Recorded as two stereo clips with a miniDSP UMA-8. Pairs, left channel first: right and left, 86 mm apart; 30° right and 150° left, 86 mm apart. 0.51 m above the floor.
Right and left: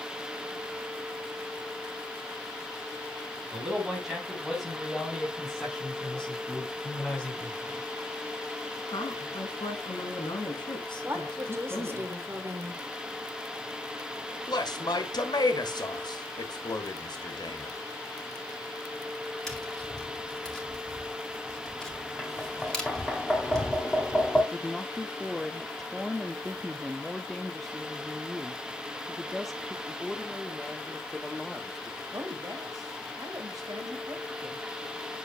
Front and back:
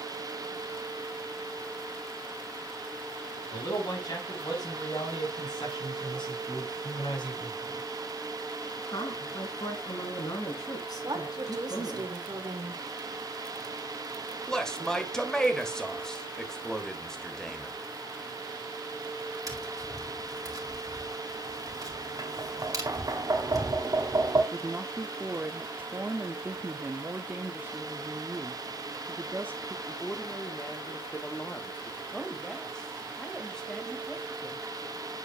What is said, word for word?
The little white jacket was in reality a concession for Missus Gould's humanizing influence. Ah, how far from our normal troops. What would Jesus do for them? Bless my tomato sauce, exploded Mister Dana. If Matthew Ford had torn and bitten him more dangerously than he knew, he could best keep the ordinary man from alarm. Oh, yes. I understand you perfectly.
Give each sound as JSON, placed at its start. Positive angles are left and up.
{"t": 3.5, "sound": "a man speaking", "azimuth_deg": 10, "distance_m": 3.5}
{"t": 8.9, "sound": "a woman speaking", "azimuth_deg": -65, "distance_m": 5.0}
{"t": 11.0, "sound": "a woman speaking", "azimuth_deg": 140, "distance_m": 1.7}
{"t": 14.5, "sound": "a man speaking", "azimuth_deg": -115, "distance_m": 1.6}
{"t": 19.5, "sound": "tapping", "azimuth_deg": -175, "distance_m": 1.8}
{"t": 24.5, "sound": "a woman speaking", "azimuth_deg": -175, "distance_m": 0.7}
{"t": 29.9, "sound": "a man speaking", "azimuth_deg": 10, "distance_m": 1.2}
{"t": 32.1, "sound": "a woman speaking", "azimuth_deg": 50, "distance_m": 2.0}